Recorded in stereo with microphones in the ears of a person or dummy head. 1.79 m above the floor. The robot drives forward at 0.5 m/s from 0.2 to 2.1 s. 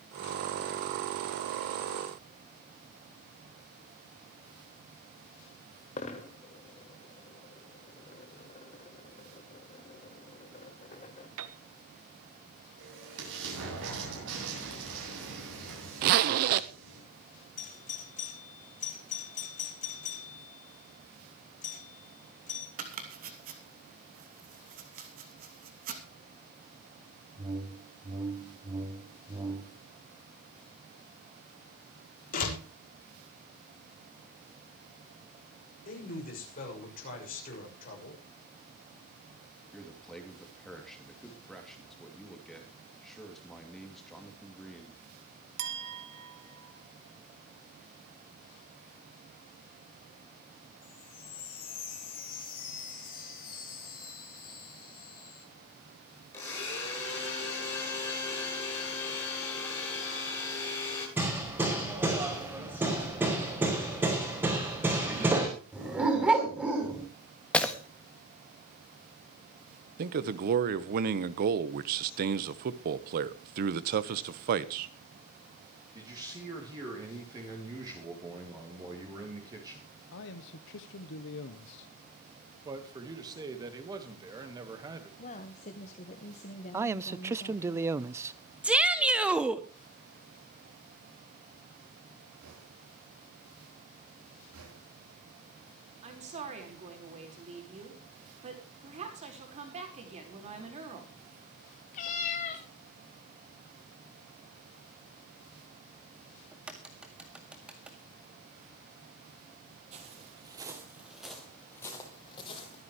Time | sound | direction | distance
6.0 | a dropped coin | 25° left (ahead or behind) | 1.7 m
11.4 | a piano | 75° right (ahead or behind) | 1.2 m
12.8 | an explosion | 65° right (ahead or behind) | 8.5 m
16.0 | a zipper | 45° right (ahead or behind) | 0.8 m
17.6 | a doorbell | 40° left (ahead or behind) | 2.5 m
22.8 | chopping | 45° right (ahead or behind) | 2.5 m
27.4 | a whoosh | 25° right (ahead or behind) | 1.8 m
32.3 | a door slam | 45° left (ahead or behind) | 4 m
35.9 | a man speaking | 50° left (ahead or behind) | 7 m
39.7 | a man speaking | centre (ahead or behind) | 2.5 m
45.6 | a clink | 50° right (ahead or behind) | 2.5 m
50.8 | a chime | 50° left (ahead or behind) | 8 m
56.3 | a blender | 15° left (ahead or behind) | 9 m
61.2 | hammering | 10° right (ahead or behind) | 5 m
65.7 | a dog barking | 10° right (ahead or behind) | 5.5 m
67.5 | breaking glass | 5° left (ahead or behind) | 1.6 m
70.0 | a man speaking | 45° right (ahead or behind) | 1.1 m
75.9 | a man speaking | 20° right (ahead or behind) | 3.5 m
80.1 | a man speaking | 60° left (ahead or behind) | 1.1 m
82.7 | a man speaking | 20° right (ahead or behind) | 2.5 m
85.2 | a woman speaking | 40° left (ahead or behind) | 1.4 m
86.7 | a man speaking | 15° right (ahead or behind) | 0.6 m
88.6 | a shout | 5° right (ahead or behind) | 0.8 m
92.4 | knocking | 80° right | 9 m
96.0 | a woman speaking | 35° right (ahead or behind) | 4.5 m
101.9 | a cat meowing | 30° left (ahead or behind) | 1.5 m
106.5 | a crack | 5° right (ahead or behind) | 2 m
109.9 | footsteps | 35° right (ahead or behind) | 3.5 m